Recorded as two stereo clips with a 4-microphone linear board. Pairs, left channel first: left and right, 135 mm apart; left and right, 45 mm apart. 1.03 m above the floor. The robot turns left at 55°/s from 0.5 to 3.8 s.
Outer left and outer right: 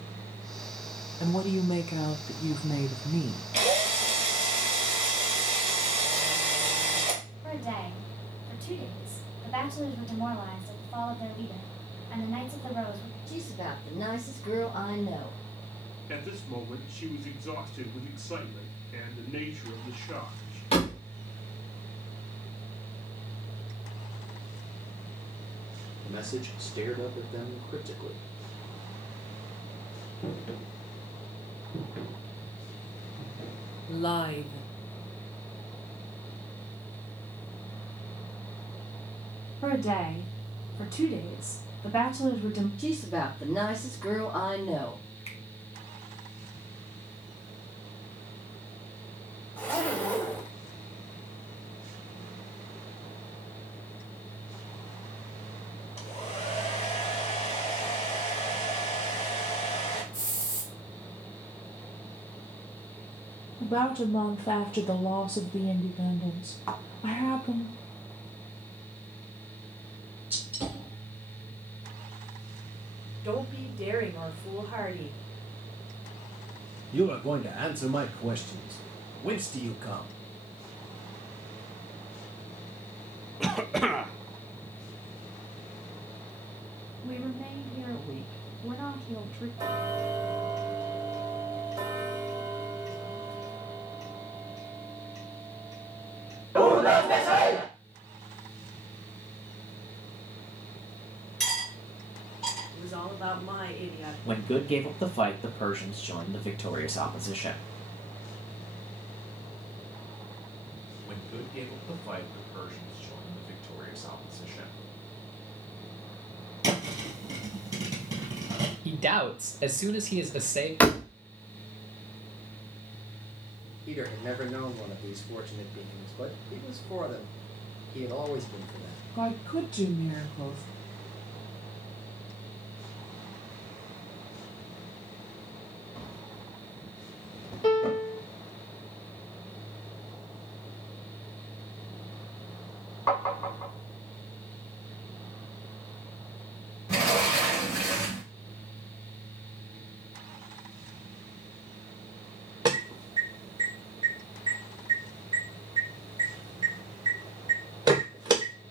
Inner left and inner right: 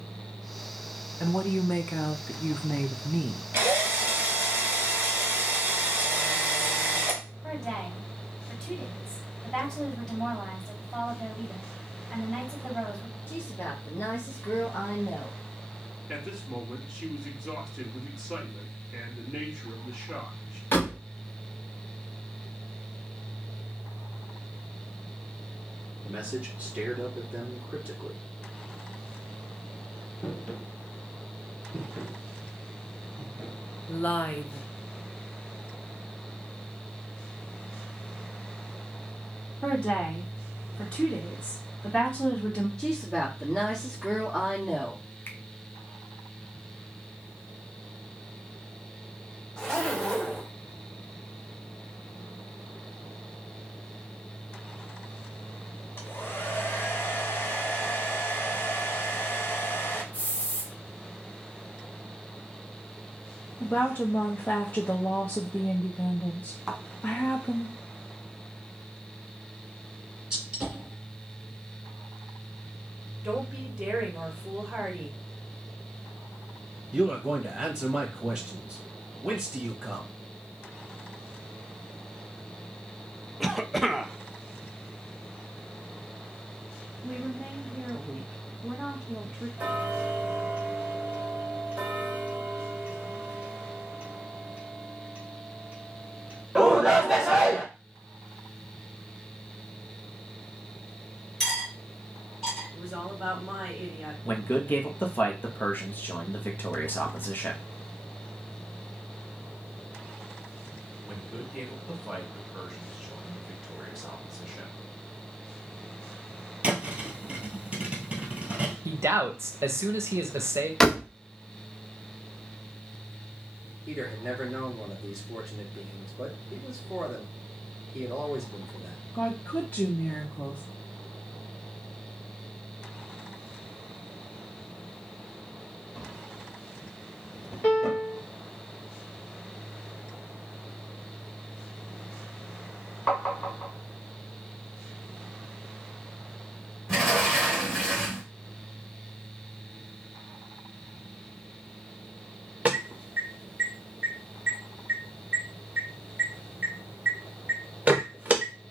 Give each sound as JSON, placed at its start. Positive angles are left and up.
{"t": 1.2, "sound": "a woman speaking", "azimuth_deg": 125, "distance_m": 0.6}
{"t": 3.5, "sound": "a drill", "side_deg": -55, "distance_m": 1.0}
{"t": 7.4, "sound": "a woman speaking", "side_deg": 15, "distance_m": 2.5}
{"t": 13.3, "sound": "a woman speaking", "side_deg": 45, "distance_m": 1.1}
{"t": 16.1, "sound": "a man speaking", "side_deg": 0, "distance_m": 2.0}
{"t": 20.7, "sound": "a door slam", "side_deg": 45, "distance_m": 1.2}
{"t": 26.0, "sound": "a man speaking", "side_deg": -30, "distance_m": 2.5}
{"t": 30.2, "sound": "footsteps", "side_deg": 10, "distance_m": 1.5}
{"t": 33.9, "sound": "a woman speaking", "side_deg": 40, "distance_m": 0.7}
{"t": 39.6, "sound": "a woman speaking", "side_deg": 20, "distance_m": 1.7}
{"t": 42.8, "sound": "a woman speaking", "side_deg": 10, "distance_m": 1.7}
{"t": 45.3, "sound": "a finger snap", "side_deg": 45, "distance_m": 0.7}
{"t": 49.6, "sound": "a zipper", "side_deg": 15, "distance_m": 1.1}
{"t": 56.0, "sound": "a hair dryer", "side_deg": 50, "distance_m": 1.3}
{"t": 60.1, "sound": "a hiss", "side_deg": 35, "distance_m": 1.7}
{"t": 63.6, "sound": "a woman speaking", "side_deg": 40, "distance_m": 0.7}
{"t": 66.7, "sound": "a thud", "side_deg": 10, "distance_m": 1.4}
{"t": 70.3, "sound": "a gunshot", "side_deg": -15, "distance_m": 2.0}
{"t": 73.2, "sound": "a woman speaking", "side_deg": -15, "distance_m": 1.7}
{"t": 76.9, "sound": "a man speaking", "side_deg": -10, "distance_m": 1.1}
{"t": 83.4, "sound": "a cough", "side_deg": 0, "distance_m": 0.6}
{"t": 87.0, "sound": "a woman speaking", "side_deg": -5, "distance_m": 0.8}
{"t": 89.6, "sound": "ticking", "side_deg": -25, "distance_m": 1.2}
{"t": 96.5, "sound": "a shout", "side_deg": -10, "distance_m": 1.0}
{"t": 101.4, "sound": "cutlery clinking", "side_deg": 5, "distance_m": 2.0}
{"t": 102.7, "sound": "a woman speaking", "side_deg": -5, "distance_m": 2.0}
{"t": 104.2, "sound": "a man speaking", "side_deg": 45, "distance_m": 1.0}
{"t": 111.0, "sound": "a man speaking", "side_deg": 0, "distance_m": 1.6}
{"t": 116.6, "sound": "a thud", "side_deg": -25, "distance_m": 1.5}
{"t": 118.8, "sound": "a man speaking", "side_deg": -65, "distance_m": 0.7}
{"t": 120.8, "sound": "a door slam", "side_deg": 10, "distance_m": 0.6}
{"t": 123.9, "sound": "a man speaking", "side_deg": -5, "distance_m": 2.5}
{"t": 129.1, "sound": "a woman speaking", "side_deg": 35, "distance_m": 0.9}
{"t": 135.9, "sound": "a drawer", "side_deg": 5, "distance_m": 1.4}
{"t": 137.6, "sound": "a piano", "side_deg": 35, "distance_m": 1.3}
{"t": 143.1, "sound": "tapping", "side_deg": 20, "distance_m": 0.9}
{"t": 146.9, "sound": "a sliding door", "side_deg": 10, "distance_m": 2.5}
{"t": 152.7, "sound": "an alarm", "side_deg": -30, "distance_m": 0.9}